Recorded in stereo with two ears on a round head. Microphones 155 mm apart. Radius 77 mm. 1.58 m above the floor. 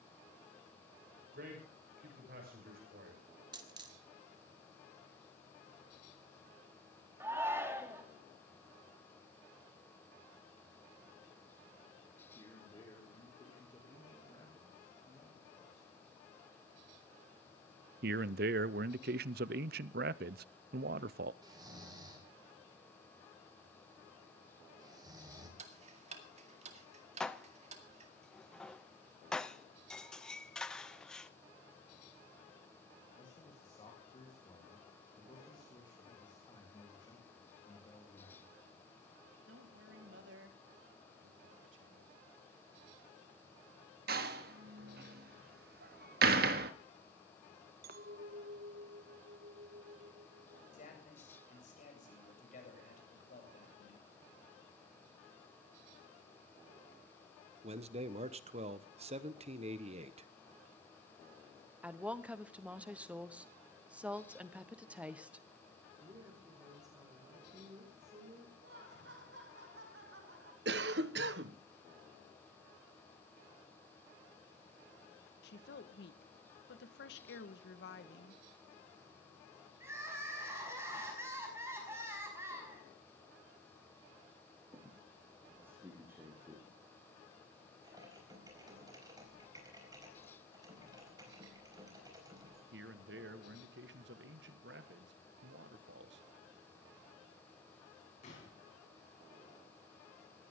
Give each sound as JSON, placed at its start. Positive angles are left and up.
{"t": 1.3, "sound": "a man speaking", "side_deg": -60, "distance_m": 7.0}
{"t": 3.5, "sound": "a dropped coin", "side_deg": -25, "distance_m": 1.5}
{"t": 7.2, "sound": "a shout", "side_deg": -15, "distance_m": 2.5}
{"t": 12.3, "sound": "a man speaking", "side_deg": 20, "distance_m": 3.0}
{"t": 18.0, "sound": "a man speaking", "side_deg": -60, "distance_m": 0.5}
{"t": 21.4, "sound": "snoring", "side_deg": -25, "distance_m": 4.0}
{"t": 25.6, "sound": "ticking", "side_deg": -40, "distance_m": 2.0}
{"t": 27.2, "sound": "dishes clattering", "side_deg": 5, "distance_m": 0.7}
{"t": 33.2, "sound": "a man speaking", "side_deg": 25, "distance_m": 3.5}
{"t": 39.5, "sound": "a man speaking", "side_deg": -80, "distance_m": 3.5}
{"t": 44.1, "sound": "a door slam", "side_deg": -60, "distance_m": 1.5}
{"t": 47.8, "sound": "a clink", "side_deg": -60, "distance_m": 1.2}
{"t": 50.7, "sound": "a man speaking", "side_deg": 45, "distance_m": 7.5}
{"t": 57.6, "sound": "a man speaking", "side_deg": -35, "distance_m": 1.1}
{"t": 61.8, "sound": "a woman speaking", "side_deg": -10, "distance_m": 0.9}
{"t": 66.0, "sound": "a woman speaking", "side_deg": -25, "distance_m": 5.0}
{"t": 68.6, "sound": "laughter", "side_deg": -70, "distance_m": 7.0}
{"t": 70.7, "sound": "a cough", "side_deg": -70, "distance_m": 1.1}
{"t": 75.4, "sound": "a woman speaking", "side_deg": 65, "distance_m": 1.3}
{"t": 79.8, "sound": "crying", "side_deg": -15, "distance_m": 5.5}
{"t": 84.7, "sound": "a squeak", "side_deg": -15, "distance_m": 4.5}
{"t": 87.8, "sound": "typing on a keyboard", "side_deg": -20, "distance_m": 5.0}
{"t": 92.7, "sound": "a man speaking", "side_deg": -70, "distance_m": 1.4}
{"t": 98.2, "sound": "a gunshot", "side_deg": 40, "distance_m": 6.0}